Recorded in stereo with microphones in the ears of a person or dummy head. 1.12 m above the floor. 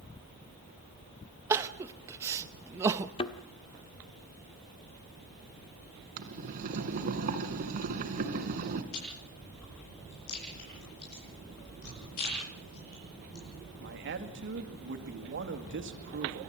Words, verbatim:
No. My attitude would be one of disapproval.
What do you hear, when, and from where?
1.5 s crying: 20° right (ahead or behind), 0.9 m
3.2 s a thud: 25° left (ahead or behind), 1.4 m
6.2 s boiling: 50° right (ahead or behind), 2.5 m
8.9 s chewing: 70° left (ahead or behind), 8.5 m
13.8 s a man speaking: 55° right (ahead or behind), 2.5 m